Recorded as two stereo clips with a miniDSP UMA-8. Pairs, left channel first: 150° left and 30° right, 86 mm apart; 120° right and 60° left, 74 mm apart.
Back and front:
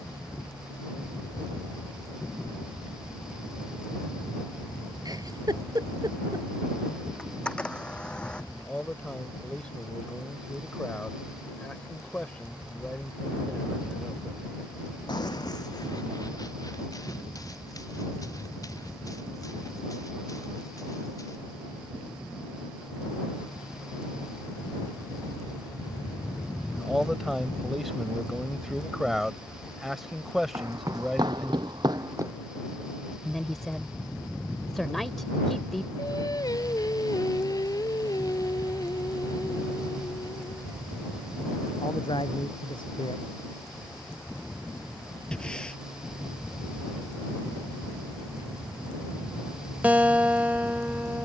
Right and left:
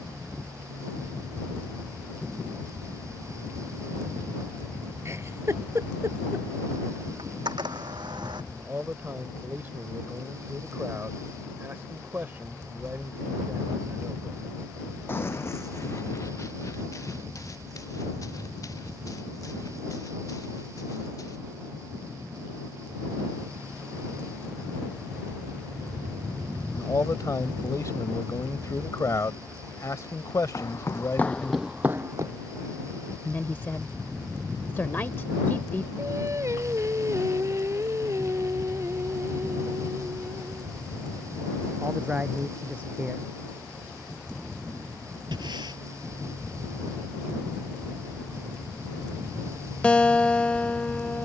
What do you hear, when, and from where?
5.0 s a giggle: 10° left
7.2 s a camera shutter: 75° left
8.5 s a man speaking: 90° left
15.1 s running footsteps: straight behind; by 21.4 s 160° right
26.7 s a man speaking: 115° right
30.5 s footsteps: 80° right; by 32.3 s 20° left
33.2 s a woman speaking: 125° right
36.0 s singing: 110° left
41.8 s a man speaking: 135° left
45.3 s breathing: 70° left
49.8 s a guitar: 70° right